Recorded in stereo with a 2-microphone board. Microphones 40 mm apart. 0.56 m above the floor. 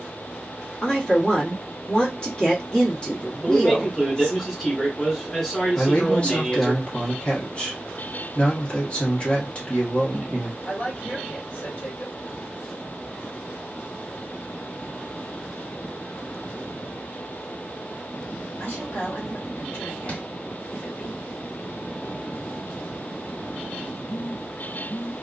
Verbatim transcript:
I, for one, want to get into the wheel. We may conclude that Missus Tebrick was as sorry to I see her old nanny as her... I laid myself down upon a couch, not without some dread to be alone here. I like hearing it, said Jacob. I shall go and put the picture again, if it be.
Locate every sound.
0.8 s a woman speaking: 20° left (ahead or behind), 1.1 m
3.4 s a man speaking: 5° left (ahead or behind), 0.9 m
5.8 s a man speaking: 25° left (ahead or behind), 1.0 m
10.7 s a woman speaking: 60° left (ahead or behind), 1.7 m
18.6 s a woman speaking: 65° left (ahead or behind), 1.7 m
20.1 s tapping: 40° left (ahead or behind), 1.4 m
24.1 s a phone buzzing: 65° left (ahead or behind), 0.7 m